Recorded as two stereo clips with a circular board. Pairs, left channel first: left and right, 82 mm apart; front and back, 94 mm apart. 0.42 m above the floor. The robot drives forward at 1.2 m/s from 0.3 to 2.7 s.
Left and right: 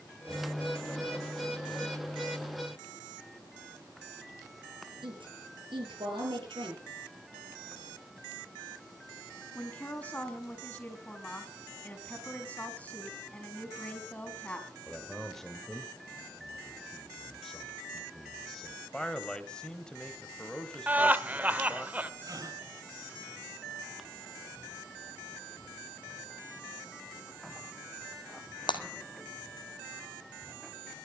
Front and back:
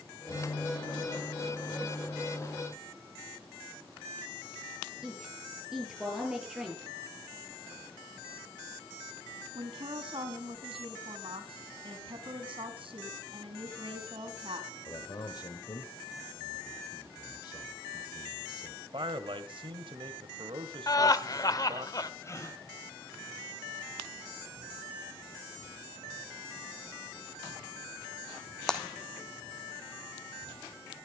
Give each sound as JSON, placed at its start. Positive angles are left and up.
{"t": 5.0, "sound": "a woman speaking", "azimuth_deg": -95, "distance_m": 8.5}
{"t": 9.6, "sound": "a woman speaking", "azimuth_deg": 160, "distance_m": 4.0}
{"t": 14.9, "sound": "a man speaking", "azimuth_deg": 5, "distance_m": 1.8}
{"t": 18.9, "sound": "a man speaking", "azimuth_deg": 170, "distance_m": 1.8}
{"t": 20.9, "sound": "laughter", "azimuth_deg": -30, "distance_m": 1.3}
{"t": 22.2, "sound": "a gasp", "azimuth_deg": -55, "distance_m": 3.0}
{"t": 28.7, "sound": "breaking glass", "azimuth_deg": 80, "distance_m": 1.6}